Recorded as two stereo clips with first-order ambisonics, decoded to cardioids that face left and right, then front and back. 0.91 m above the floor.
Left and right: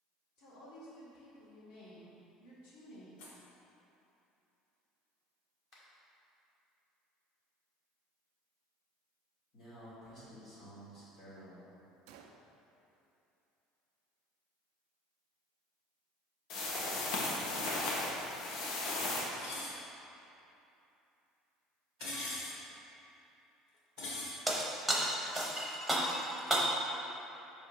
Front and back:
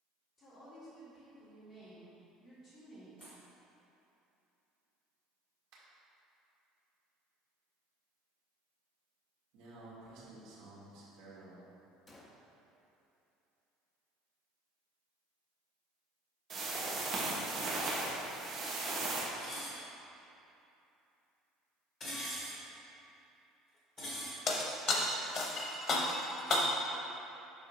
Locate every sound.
0.4 s a woman speaking: 55° left, 2 m
3.2 s a pop: 85° left, 2.5 m
5.7 s a finger snap: 145° left, 1.7 m
9.5 s a man speaking: 155° left, 2.5 m
12.1 s a gunshot: 75° right, 0.5 m
16.5 s a whoosh: 115° left, 1.1 m
19.3 s dishes clattering: 60° left, 1.8 m
24.5 s breaking glass: 5° right, 0.8 m